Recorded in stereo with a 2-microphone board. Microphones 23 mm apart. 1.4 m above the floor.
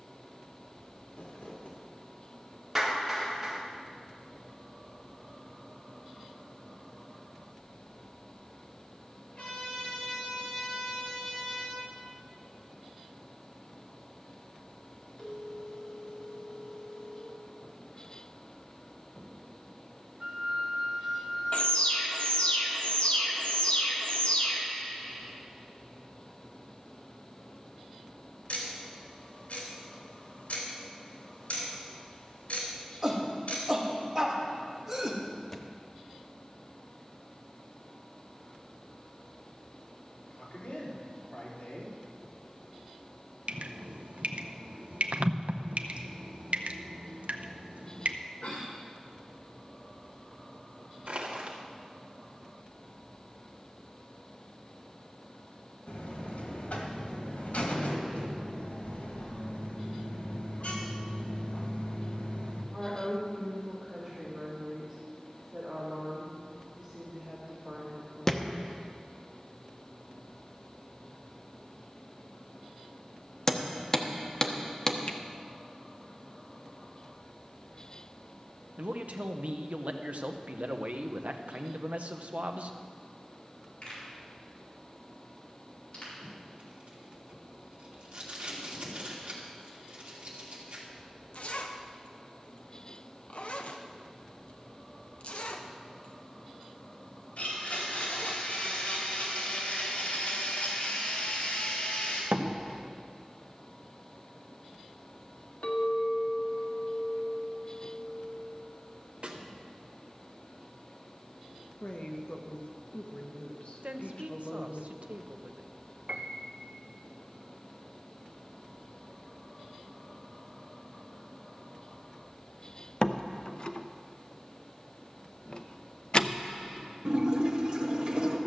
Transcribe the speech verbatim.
Our own beautiful country, Marguerite, said Armand, who seemed to have defined the point. And will you tell me you'll let yourself be led away with that kind of a mess of swabs? Crave for quivering lips. Then sweet sauce to table with it.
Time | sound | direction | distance
1.1 | crumpling | 65° left (ahead or behind) | 2 m
2.8 | a clap | 15° right (ahead or behind) | 3.5 m
9.3 | a trumpet | 45° left (ahead or behind) | 5.5 m
15.2 | a phone ringing | 30° left (ahead or behind) | 3.5 m
20.2 | a flute | 30° right (ahead or behind) | 1.6 m
21.5 | an alarm | 55° left (ahead or behind) | 1.8 m
28.5 | ticking | 70° left (ahead or behind) | 3 m
33.0 | a shout | 20° right (ahead or behind) | 2.5 m
35.5 | a thud | 10° left (ahead or behind) | 1.2 m
40.3 | a man speaking | 60° left (ahead or behind) | 4 m
43.5 | dripping | 60° right (ahead or behind) | 0.7 m
48.4 | a cough | 80° left | 2.5 m
51.1 | crushing | 65° right (ahead or behind) | 1.7 m
55.9 | a buzzer | 80° left | 2 m
62.7 | a woman speaking | 15° right (ahead or behind) | 3.5 m
68.3 | a thud | 25° left (ahead or behind) | 0.8 m
73.5 | hammering | 25° left (ahead or behind) | 1.0 m
75.1 | a finger snap | 55° left (ahead or behind) | 0.6 m
78.8 | a man speaking | 85° right | 0.9 m
83.8 | a pop | 45° left (ahead or behind) | 4.5 m
86.2 | tape being pulled | 55° right (ahead or behind) | 3 m
91.3 | a zipper | 60° left (ahead or behind) | 0.9 m
97.4 | a blender | 70° left (ahead or behind) | 3 m
102.3 | a door slam | 75° right (ahead or behind) | 1.0 m
105.6 | a clink | 75° left (ahead or behind) | 1.4 m
109.2 | a snare drum | 60° right (ahead or behind) | 1.6 m
111.8 | a woman speaking | 55° left (ahead or behind) | 1.4 m
113.8 | a woman speaking | 70° right (ahead or behind) | 0.7 m
116.1 | a piano | 55° right (ahead or behind) | 0.7 m
123.0 | a door slam | 40° left (ahead or behind) | 0.6 m
127.0 | a splash | 40° right (ahead or behind) | 1.4 m